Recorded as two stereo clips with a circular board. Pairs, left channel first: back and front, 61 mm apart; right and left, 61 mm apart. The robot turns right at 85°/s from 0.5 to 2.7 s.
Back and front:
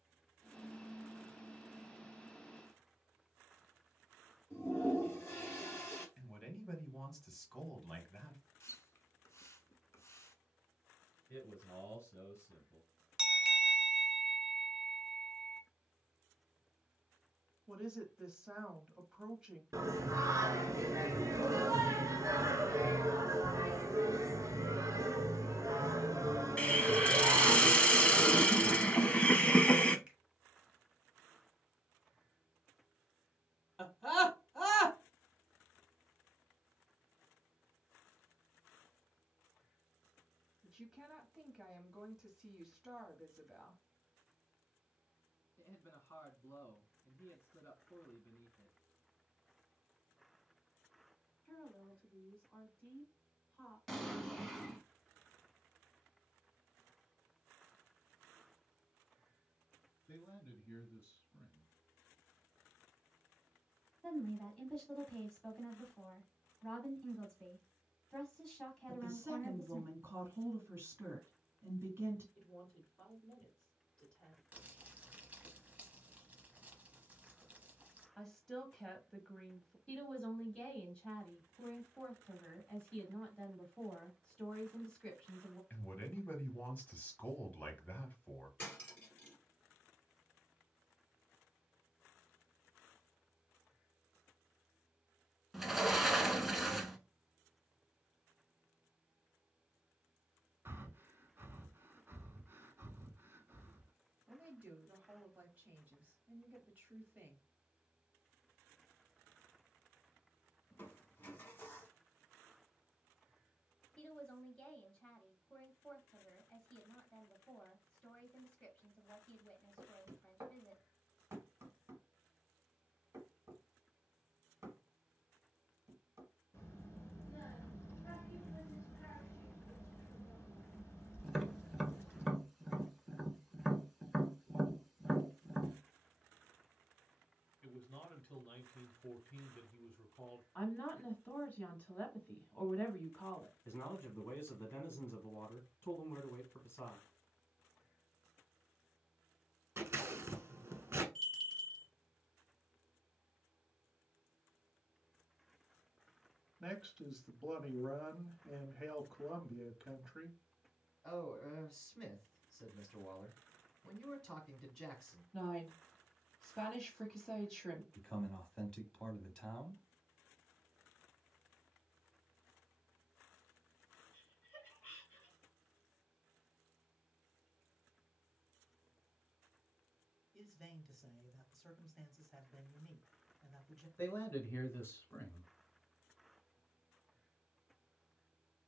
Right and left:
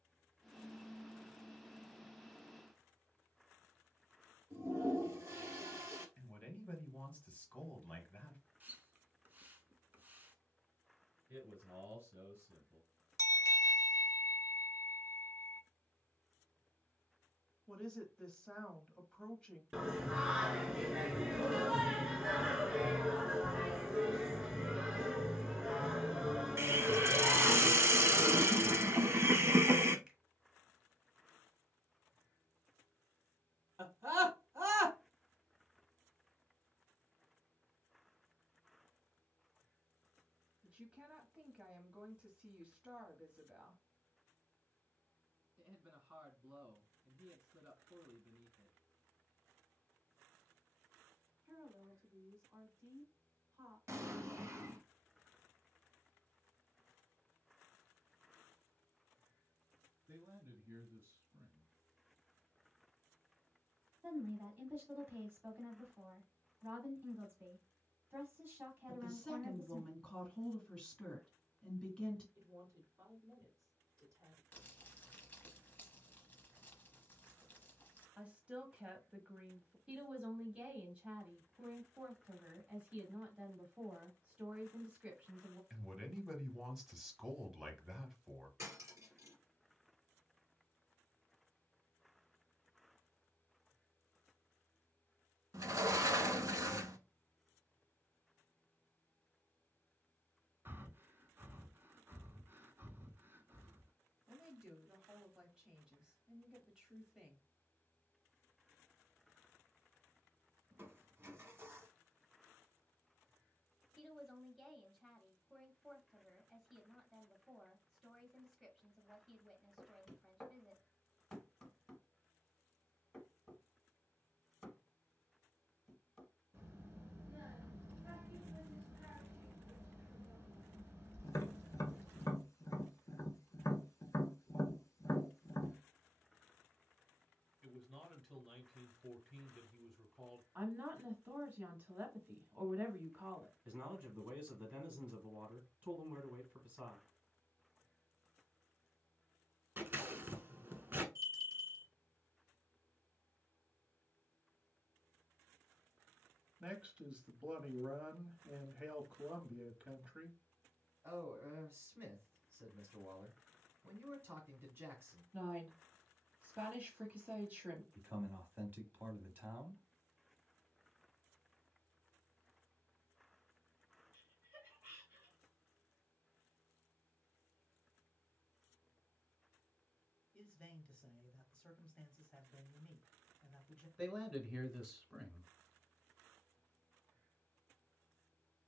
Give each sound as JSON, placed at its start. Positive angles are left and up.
{"t": 4.5, "sound": "a toilet flushing", "azimuth_deg": 125, "distance_m": 2.5}
{"t": 6.2, "sound": "a man speaking", "azimuth_deg": -100, "distance_m": 1.3}
{"t": 8.6, "sound": "a splash", "azimuth_deg": 150, "distance_m": 0.6}
{"t": 11.3, "sound": "a man speaking", "azimuth_deg": 135, "distance_m": 2.5}
{"t": 13.2, "sound": "a bell", "azimuth_deg": -80, "distance_m": 0.8}
{"t": 17.7, "sound": "a woman speaking", "azimuth_deg": -45, "distance_m": 1.0}
{"t": 19.7, "sound": "singing", "azimuth_deg": 10, "distance_m": 0.9}
{"t": 26.6, "sound": "a hiss", "azimuth_deg": 115, "distance_m": 0.6}
{"t": 30.1, "sound": "a finger snap", "azimuth_deg": 40, "distance_m": 1.1}
{"t": 33.8, "sound": "a scream", "azimuth_deg": 100, "distance_m": 2.0}
{"t": 40.6, "sound": "a woman speaking", "azimuth_deg": 65, "distance_m": 1.0}
{"t": 45.6, "sound": "a man speaking", "azimuth_deg": 150, "distance_m": 2.0}
{"t": 51.5, "sound": "a woman speaking", "azimuth_deg": 115, "distance_m": 2.0}
{"t": 53.9, "sound": "an explosion", "azimuth_deg": 95, "distance_m": 1.1}
{"t": 60.1, "sound": "a man speaking", "azimuth_deg": 140, "distance_m": 3.0}
{"t": 64.0, "sound": "a woman speaking", "azimuth_deg": 110, "distance_m": 1.9}
{"t": 68.9, "sound": "a woman speaking", "azimuth_deg": -25, "distance_m": 2.0}
{"t": 72.3, "sound": "a woman speaking", "azimuth_deg": 110, "distance_m": 2.5}
{"t": 74.5, "sound": "crumpling", "azimuth_deg": -50, "distance_m": 0.9}
{"t": 78.2, "sound": "a woman speaking", "azimuth_deg": 110, "distance_m": 0.9}
{"t": 79.9, "sound": "a woman speaking", "azimuth_deg": 130, "distance_m": 1.3}
{"t": 85.7, "sound": "a man speaking", "azimuth_deg": 170, "distance_m": 1.2}
{"t": 88.6, "sound": "cutlery clinking", "azimuth_deg": 120, "distance_m": 2.0}
{"t": 95.5, "sound": "a sliding door", "azimuth_deg": 85, "distance_m": 0.7}
{"t": 100.7, "sound": "breathing", "azimuth_deg": 45, "distance_m": 0.6}
{"t": 104.3, "sound": "a woman speaking", "azimuth_deg": 20, "distance_m": 1.1}
{"t": 110.7, "sound": "crushing", "azimuth_deg": 135, "distance_m": 1.1}
{"t": 114.0, "sound": "a woman speaking", "azimuth_deg": 170, "distance_m": 0.9}
{"t": 119.8, "sound": "knocking", "azimuth_deg": -10, "distance_m": 1.3}
{"t": 126.5, "sound": "a child speaking", "azimuth_deg": 140, "distance_m": 1.9}
{"t": 131.2, "sound": "tapping", "azimuth_deg": -85, "distance_m": 0.9}
{"t": 137.6, "sound": "a man speaking", "azimuth_deg": 180, "distance_m": 1.2}
{"t": 140.6, "sound": "a woman speaking", "azimuth_deg": 130, "distance_m": 1.2}
{"t": 143.7, "sound": "a man speaking", "azimuth_deg": 145, "distance_m": 1.9}
{"t": 149.8, "sound": "scissors", "azimuth_deg": 40, "distance_m": 0.8}
{"t": 151.2, "sound": "a bell", "azimuth_deg": 105, "distance_m": 2.5}
{"t": 156.6, "sound": "a man speaking", "azimuth_deg": 65, "distance_m": 1.0}
{"t": 161.0, "sound": "a man speaking", "azimuth_deg": 105, "distance_m": 2.0}
{"t": 165.3, "sound": "a woman speaking", "azimuth_deg": 110, "distance_m": 1.1}
{"t": 167.9, "sound": "a man speaking", "azimuth_deg": 115, "distance_m": 1.2}
{"t": 174.1, "sound": "laughter", "azimuth_deg": 130, "distance_m": 2.5}
{"t": 180.3, "sound": "a man speaking", "azimuth_deg": -95, "distance_m": 1.0}
{"t": 184.0, "sound": "a man speaking", "azimuth_deg": 155, "distance_m": 1.2}